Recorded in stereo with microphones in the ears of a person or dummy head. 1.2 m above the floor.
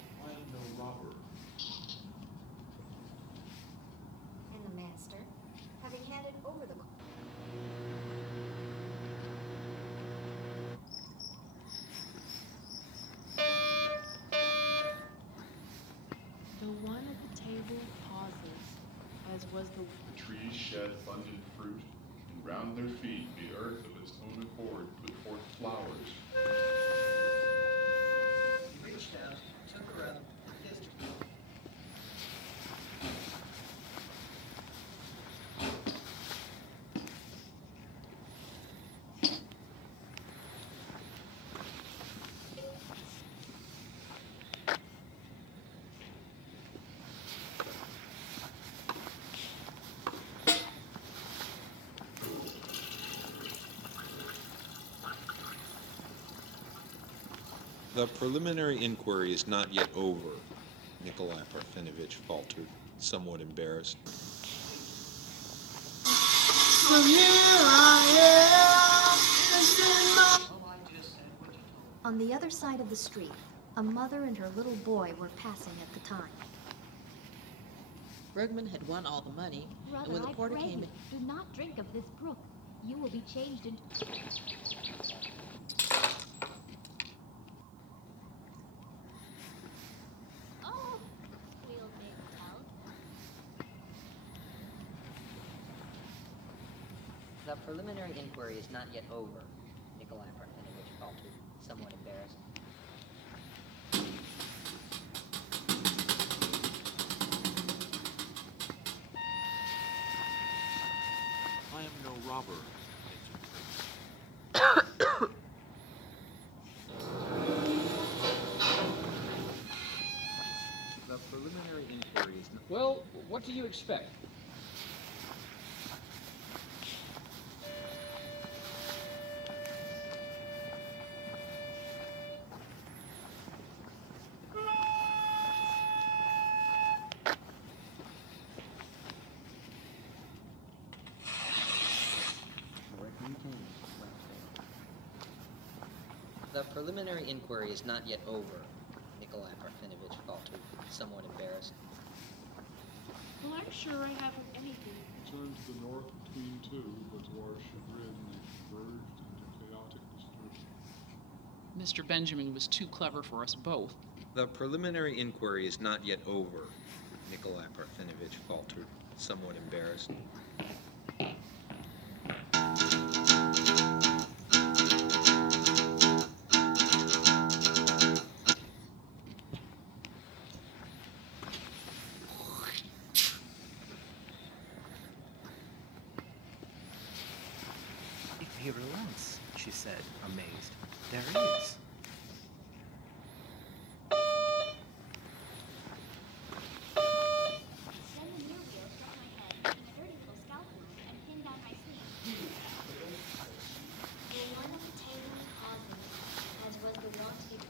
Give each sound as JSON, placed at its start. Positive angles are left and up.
{"t": 0.2, "sound": "a man speaking", "side_deg": 25, "distance_m": 6.5}
{"t": 1.6, "sound": "a squeak", "side_deg": 70, "distance_m": 1.9}
{"t": 4.5, "sound": "a woman speaking", "side_deg": -10, "distance_m": 5.0}
{"t": 7.0, "sound": "a microwave", "side_deg": 0, "distance_m": 0.5}
{"t": 10.9, "sound": "a bird", "side_deg": 65, "distance_m": 3.0}
{"t": 13.4, "sound": "a fire alarm", "side_deg": -35, "distance_m": 5.5}
{"t": 16.5, "sound": "a woman speaking", "side_deg": 65, "distance_m": 1.5}
{"t": 20.0, "sound": "a man speaking", "side_deg": 0, "distance_m": 6.0}
{"t": 26.3, "sound": "a flute", "side_deg": 80, "distance_m": 1.2}
{"t": 28.7, "sound": "a man speaking", "side_deg": 65, "distance_m": 8.0}
{"t": 31.0, "sound": "knocking", "side_deg": 30, "distance_m": 5.0}
{"t": 35.9, "sound": "a squeak", "side_deg": 70, "distance_m": 4.5}
{"t": 42.6, "sound": "a cowbell", "side_deg": 0, "distance_m": 5.5}
{"t": 47.6, "sound": "chopping", "side_deg": -75, "distance_m": 3.0}
{"t": 50.5, "sound": "a snare drum", "side_deg": 15, "distance_m": 2.5}
{"t": 52.1, "sound": "a toilet flushing", "side_deg": 85, "distance_m": 5.0}
{"t": 57.9, "sound": "a man speaking", "side_deg": -30, "distance_m": 0.6}
{"t": 64.1, "sound": "singing", "side_deg": -70, "distance_m": 1.6}
{"t": 70.5, "sound": "a man speaking", "side_deg": -45, "distance_m": 9.5}
{"t": 72.0, "sound": "a woman speaking", "side_deg": -60, "distance_m": 1.1}
{"t": 78.3, "sound": "a woman speaking", "side_deg": -50, "distance_m": 0.8}
{"t": 79.9, "sound": "a woman speaking", "side_deg": 75, "distance_m": 0.9}
{"t": 83.9, "sound": "a bird", "side_deg": 10, "distance_m": 0.7}
{"t": 85.7, "sound": "breaking glass", "side_deg": 15, "distance_m": 2.5}
{"t": 90.6, "sound": "a woman speaking", "side_deg": -80, "distance_m": 1.3}
{"t": 97.5, "sound": "a man speaking", "side_deg": 5, "distance_m": 1.9}
{"t": 103.9, "sound": "a thud", "side_deg": -60, "distance_m": 1.4}
{"t": 109.2, "sound": "a trumpet", "side_deg": 60, "distance_m": 2.5}
{"t": 111.7, "sound": "a man speaking", "side_deg": 15, "distance_m": 0.7}
{"t": 114.5, "sound": "a cough", "side_deg": 0, "distance_m": 0.7}
{"t": 116.9, "sound": "a sliding door", "side_deg": -15, "distance_m": 4.5}
{"t": 119.7, "sound": "a violin", "side_deg": -60, "distance_m": 4.5}
{"t": 121.1, "sound": "a man speaking", "side_deg": 80, "distance_m": 1.0}
{"t": 122.7, "sound": "a man speaking", "side_deg": 30, "distance_m": 1.0}
{"t": 127.6, "sound": "a violin", "side_deg": 10, "distance_m": 4.0}
{"t": 134.5, "sound": "a flute", "side_deg": -40, "distance_m": 1.2}
{"t": 140.9, "sound": "tearing paper", "side_deg": 15, "distance_m": 1.5}
{"t": 142.9, "sound": "a man speaking", "side_deg": 20, "distance_m": 2.0}
{"t": 146.5, "sound": "a man speaking", "side_deg": -15, "distance_m": 1.2}
{"t": 153.4, "sound": "a woman speaking", "side_deg": 75, "distance_m": 2.0}
{"t": 155.2, "sound": "a man speaking", "side_deg": 30, "distance_m": 1.6}
{"t": 161.8, "sound": "a woman speaking", "side_deg": -50, "distance_m": 0.8}
{"t": 164.3, "sound": "a man speaking", "side_deg": 55, "distance_m": 0.8}
{"t": 170.1, "sound": "footsteps", "side_deg": 25, "distance_m": 7.0}
{"t": 172.5, "sound": "a guitar", "side_deg": -45, "distance_m": 0.5}
{"t": 178.6, "sound": "a whoosh", "side_deg": -35, "distance_m": 0.8}
{"t": 182.3, "sound": "throat clearing", "side_deg": -60, "distance_m": 1.6}
{"t": 188.4, "sound": "a man speaking", "side_deg": -45, "distance_m": 0.7}
{"t": 191.3, "sound": "a doorbell", "side_deg": -10, "distance_m": 3.5}
{"t": 198.1, "sound": "a woman speaking", "side_deg": -70, "distance_m": 3.0}
{"t": 202.2, "sound": "a man speaking", "side_deg": -15, "distance_m": 6.0}
{"t": 204.2, "sound": "a woman speaking", "side_deg": 60, "distance_m": 7.5}